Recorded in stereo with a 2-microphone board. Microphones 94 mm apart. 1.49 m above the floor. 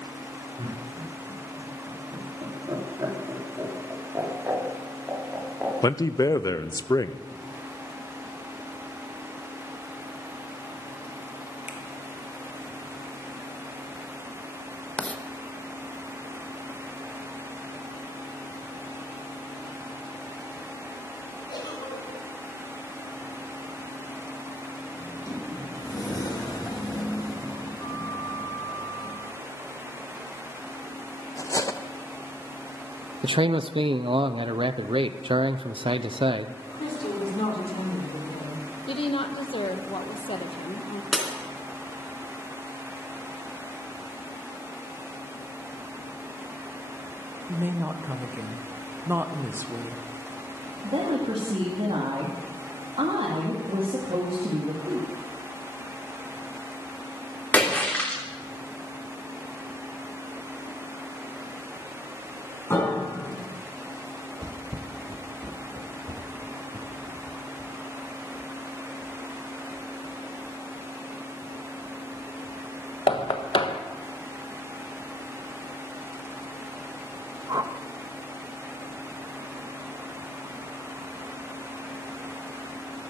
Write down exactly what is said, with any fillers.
Plenty bear there in spring. The train was swinging along at a rapid rate, jarring from side to side. Christian was not attending the game. Did he not deserve what was said of him? He may not come again. Not in this way. Then I perceived that I, I was supposed to be with you.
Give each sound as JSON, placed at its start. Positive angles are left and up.
{"t": 0.6, "sound": "laughter", "side_deg": -65, "distance_m": 4.0}
{"t": 5.8, "sound": "a man speaking", "side_deg": 40, "distance_m": 0.6}
{"t": 11.7, "sound": "a finger snap", "side_deg": -15, "distance_m": 1.9}
{"t": 15.0, "sound": "writing", "side_deg": 15, "distance_m": 0.9}
{"t": 21.5, "sound": "a giggle", "side_deg": 50, "distance_m": 3.0}
{"t": 25.0, "sound": "a sliding door", "side_deg": 45, "distance_m": 2.5}
{"t": 31.4, "sound": "cutlery clinking", "side_deg": 35, "distance_m": 0.7}
{"t": 33.2, "sound": "a man speaking", "side_deg": -65, "distance_m": 0.5}
{"t": 36.7, "sound": "a woman speaking", "side_deg": 80, "distance_m": 4.0}
{"t": 38.9, "sound": "a woman speaking", "side_deg": 70, "distance_m": 1.3}
{"t": 41.1, "sound": "breaking glass", "side_deg": 0, "distance_m": 3.0}
{"t": 47.5, "sound": "a woman speaking", "side_deg": -25, "distance_m": 1.0}
{"t": 50.8, "sound": "a woman speaking", "side_deg": -75, "distance_m": 2.5}
{"t": 57.5, "sound": "a splash", "side_deg": 15, "distance_m": 3.0}
{"t": 62.7, "sound": "a piano", "side_deg": 30, "distance_m": 7.5}
{"t": 64.4, "sound": "footsteps", "side_deg": -40, "distance_m": 1.8}
{"t": 67.3, "sound": "footsteps", "side_deg": -65, "distance_m": 6.5}
{"t": 73.1, "sound": "knocking", "side_deg": 70, "distance_m": 1.3}
{"t": 77.5, "sound": "a whoosh", "side_deg": -45, "distance_m": 0.9}